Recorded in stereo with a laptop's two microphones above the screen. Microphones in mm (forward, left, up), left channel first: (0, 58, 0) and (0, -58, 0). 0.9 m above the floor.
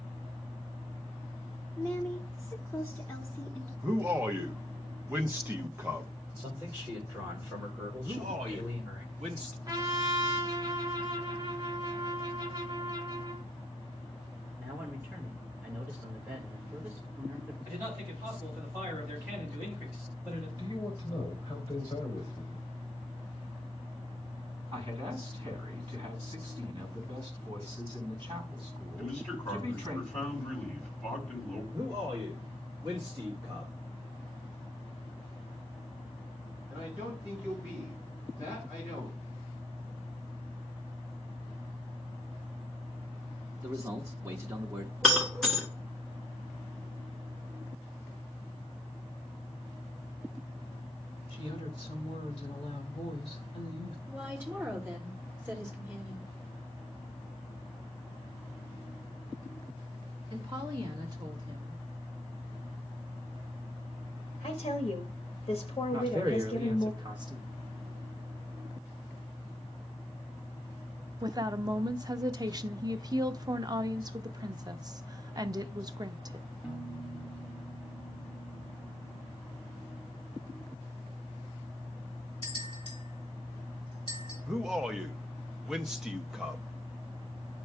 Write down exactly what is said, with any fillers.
Mammy, sit close to Elsie and... Who are you? Whence do you come? Something she had drawn from her girdle. Who are you? Alien ring. Whence... Now when returning, I noticed on the bed in the furthest corner of the... I did not think it possible for the fire of their cannon to increase, but it... Do you want to know how things are with you? I had asked Harry to have sixteen of the best voices in the chapel school. And Mister Carter's profound relief, Ogden Low. Who are you? Whence do you come? And I don't think you'll be. That I don't. The result waited on the word. She uttered some words in a loud voice, and the youth... Why, tomorrow, then, said his companion. And Pollyanna told him. I tell you, this poor Not widow has given more... Without a moment's hesitation, he appealed for an audience with the princess, and it was granted. Who are you? Whence do you come?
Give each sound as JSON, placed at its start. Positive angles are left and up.
{"t": 1.8, "sound": "a woman speaking", "side_deg": 15, "distance_m": 0.9}
{"t": 3.8, "sound": "a man speaking", "side_deg": -20, "distance_m": 0.6}
{"t": 6.4, "sound": "a man speaking", "side_deg": -25, "distance_m": 3.0}
{"t": 8.0, "sound": "a man speaking", "side_deg": -75, "distance_m": 1.4}
{"t": 9.7, "sound": "a trumpet", "side_deg": -30, "distance_m": 0.7}
{"t": 14.6, "sound": "a man speaking", "side_deg": -20, "distance_m": 1.4}
{"t": 17.6, "sound": "a man speaking", "side_deg": -25, "distance_m": 6.0}
{"t": 20.6, "sound": "a man speaking", "side_deg": 35, "distance_m": 3.0}
{"t": 24.7, "sound": "a man speaking", "side_deg": -45, "distance_m": 3.5}
{"t": 29.0, "sound": "a man speaking", "side_deg": 10, "distance_m": 3.5}
{"t": 31.7, "sound": "a man speaking", "side_deg": -30, "distance_m": 1.7}
{"t": 36.7, "sound": "a man speaking", "side_deg": -15, "distance_m": 4.5}
{"t": 43.6, "sound": "a man speaking", "side_deg": -25, "distance_m": 0.9}
{"t": 45.0, "sound": "breaking glass", "side_deg": 5, "distance_m": 1.8}
{"t": 51.3, "sound": "a woman speaking", "side_deg": 50, "distance_m": 1.6}
{"t": 54.1, "sound": "a woman speaking", "side_deg": -20, "distance_m": 2.0}
{"t": 60.3, "sound": "a woman speaking", "side_deg": -40, "distance_m": 1.5}
{"t": 64.4, "sound": "a woman speaking", "side_deg": 55, "distance_m": 1.2}
{"t": 65.9, "sound": "a man speaking", "side_deg": -40, "distance_m": 0.9}
{"t": 71.2, "sound": "a woman speaking", "side_deg": -35, "distance_m": 0.5}
{"t": 76.6, "sound": "a piano", "side_deg": -10, "distance_m": 1.2}
{"t": 82.4, "sound": "a bell", "side_deg": -45, "distance_m": 3.5}
{"t": 84.5, "sound": "a man speaking", "side_deg": -5, "distance_m": 0.6}